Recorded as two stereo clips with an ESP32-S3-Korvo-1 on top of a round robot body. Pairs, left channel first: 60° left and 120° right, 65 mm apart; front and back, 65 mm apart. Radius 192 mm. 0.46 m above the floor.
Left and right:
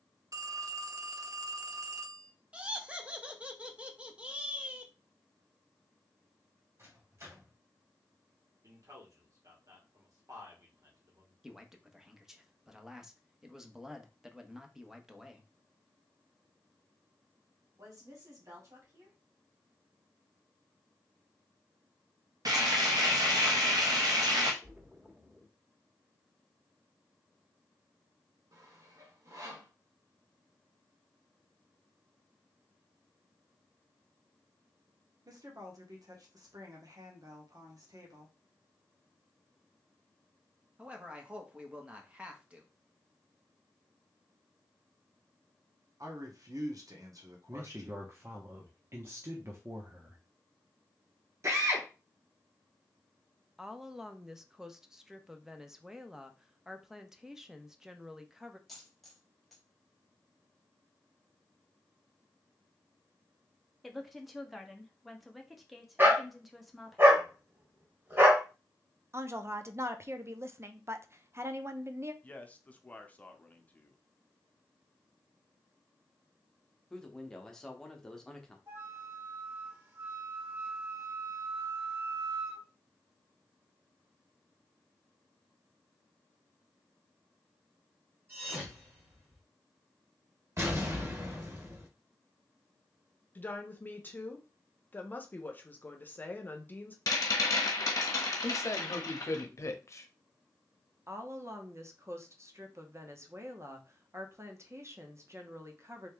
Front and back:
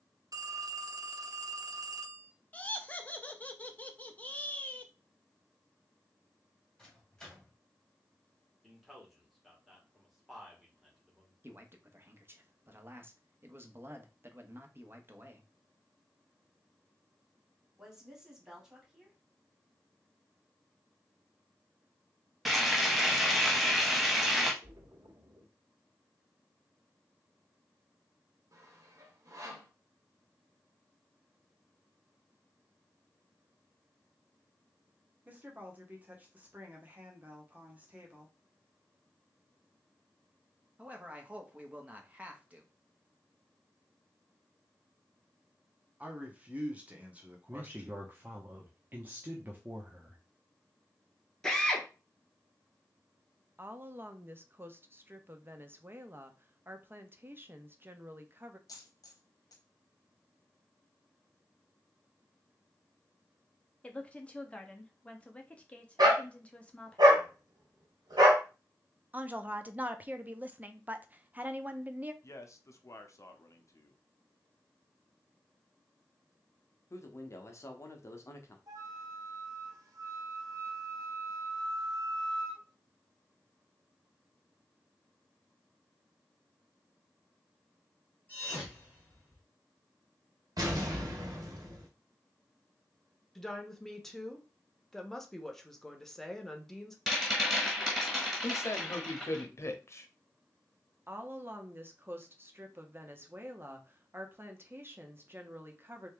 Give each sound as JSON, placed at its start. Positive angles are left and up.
{"t": 0.3, "sound": "a phone ringing", "azimuth_deg": -155, "distance_m": 0.6}
{"t": 2.5, "sound": "laughter", "azimuth_deg": -55, "distance_m": 1.1}
{"t": 6.8, "sound": "a microwave", "azimuth_deg": -80, "distance_m": 2.5}
{"t": 8.6, "sound": "a man speaking", "azimuth_deg": -95, "distance_m": 2.5}
{"t": 11.4, "sound": "a man speaking", "azimuth_deg": 160, "distance_m": 1.1}
{"t": 17.8, "sound": "a woman speaking", "azimuth_deg": -100, "distance_m": 2.5}
{"t": 22.4, "sound": "frying", "azimuth_deg": -90, "distance_m": 0.8}
{"t": 24.6, "sound": "a splash", "azimuth_deg": 165, "distance_m": 1.0}
{"t": 28.5, "sound": "sawing", "azimuth_deg": -145, "distance_m": 1.6}
{"t": 35.2, "sound": "a woman speaking", "azimuth_deg": -120, "distance_m": 1.7}
{"t": 40.8, "sound": "a man speaking", "azimuth_deg": -155, "distance_m": 1.4}
{"t": 46.0, "sound": "a man speaking", "azimuth_deg": -115, "distance_m": 1.4}
{"t": 47.5, "sound": "a woman speaking", "azimuth_deg": -135, "distance_m": 1.2}
{"t": 51.4, "sound": "a drill", "azimuth_deg": -80, "distance_m": 1.4}
{"t": 53.6, "sound": "a woman speaking", "azimuth_deg": 160, "distance_m": 0.9}
{"t": 58.7, "sound": "a dropped coin", "azimuth_deg": -30, "distance_m": 1.0}
{"t": 63.8, "sound": "a woman speaking", "azimuth_deg": -35, "distance_m": 1.2}
{"t": 66.0, "sound": "a dog barking", "azimuth_deg": -175, "distance_m": 1.5}
{"t": 69.1, "sound": "a woman speaking", "azimuth_deg": -130, "distance_m": 0.8}
{"t": 72.2, "sound": "a man speaking", "azimuth_deg": 0, "distance_m": 1.0}
{"t": 76.9, "sound": "a man speaking", "azimuth_deg": -20, "distance_m": 1.3}
{"t": 78.7, "sound": "a flute", "azimuth_deg": -170, "distance_m": 1.6}
{"t": 88.3, "sound": "a thud", "azimuth_deg": -60, "distance_m": 1.7}
{"t": 90.6, "sound": "an explosion", "azimuth_deg": -165, "distance_m": 1.7}
{"t": 93.3, "sound": "a woman speaking", "azimuth_deg": 80, "distance_m": 1.2}
{"t": 97.1, "sound": "a rattle", "azimuth_deg": 95, "distance_m": 1.0}
{"t": 98.4, "sound": "a man speaking", "azimuth_deg": 30, "distance_m": 1.0}
{"t": 101.1, "sound": "a woman speaking", "azimuth_deg": -140, "distance_m": 1.2}